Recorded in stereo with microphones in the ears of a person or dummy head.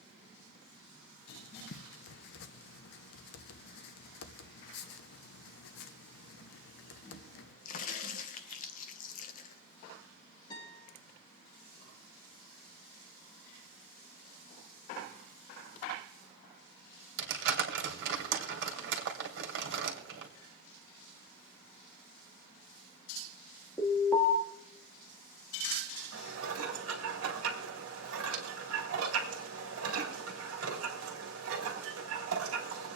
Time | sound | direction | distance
1.3 | writing | 65° left (ahead or behind) | 0.6 m
7.7 | a crack | 50° left (ahead or behind) | 0.7 m
10.5 | a guitar | 20° left (ahead or behind) | 7.5 m
17.2 | crumpling | 60° right (ahead or behind) | 2 m
23.8 | an alarm | 10° left (ahead or behind) | 1.9 m
26.1 | dishes clattering | 80° right | 2 m